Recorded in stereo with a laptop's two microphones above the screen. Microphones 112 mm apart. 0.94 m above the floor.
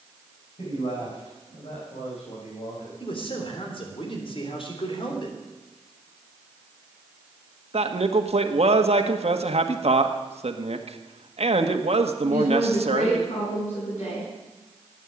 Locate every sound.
0.6 s a man speaking: 60° left (ahead or behind), 6 m; by 2.9 s 70° left (ahead or behind), 4.5 m
3.0 s a man speaking: 50° left (ahead or behind), 3 m
7.7 s a man speaking: 65° right (ahead or behind), 1.6 m
12.2 s a woman speaking: 75° left (ahead or behind), 9 m